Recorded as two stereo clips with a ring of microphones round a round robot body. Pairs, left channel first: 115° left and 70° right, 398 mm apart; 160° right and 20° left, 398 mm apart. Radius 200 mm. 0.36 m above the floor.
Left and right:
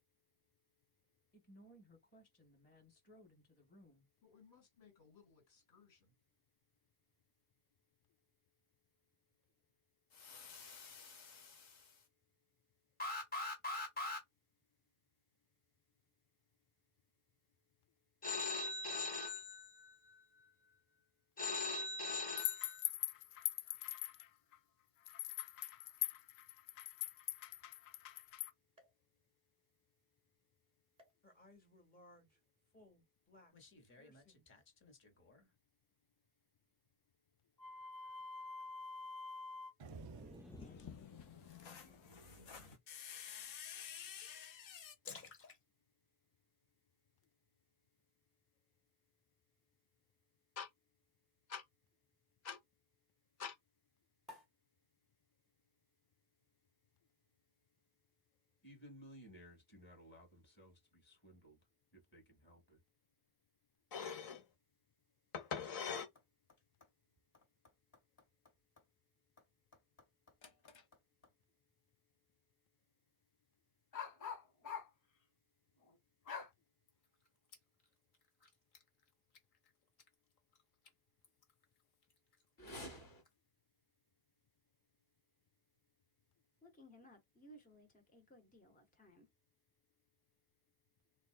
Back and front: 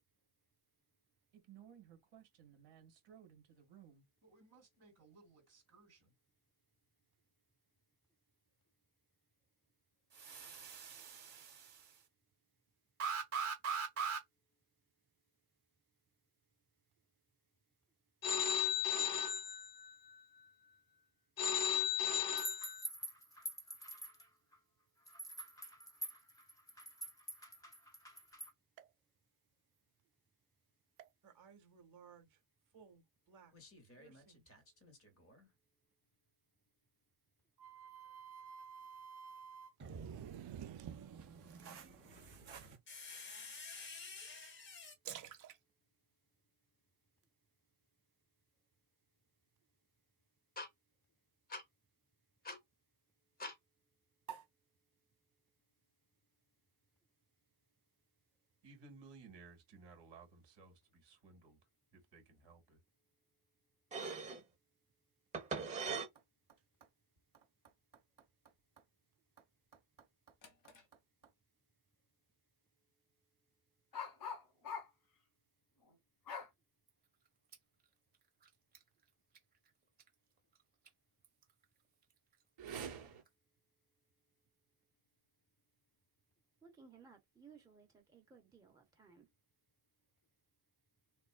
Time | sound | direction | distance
1.3 | a woman speaking | 45° left | 2.0 m
4.2 | a woman speaking | 75° left | 3 m
10.1 | frying | 85° left | 1.7 m
13.0 | an alarm | 55° left | 1.4 m
18.2 | a phone ringing | straight behind | 0.9 m
22.4 | a rattle | 120° left | 0.6 m
28.8 | a pop | 10° left | 0.6 m
31.2 | a woman speaking | 50° left | 1.4 m
33.5 | a man speaking | 160° left | 1.2 m
37.6 | a flute | 40° left | 3 m
39.8 | footsteps | 40° right | 0.6 m
42.9 | a squeak | 145° left | 0.8 m
45.0 | a splash | 60° left | 1.0 m
50.6 | ticking | 145° left | 0.8 m
54.3 | a pop | 25° left | 1.6 m
58.6 | a man speaking | 50° left | 2 m
63.9 | dishes clattering | 95° left | 1.1 m
66.2 | tapping | 65° left | 2.5 m
70.4 | a drawer | 155° left | 1.0 m
73.9 | a dog barking | 160° left | 1.0 m
76.9 | chewing | 90° left | 1.2 m
82.6 | a whoosh | 70° left | 2.5 m
86.6 | a woman speaking | 90° left | 0.9 m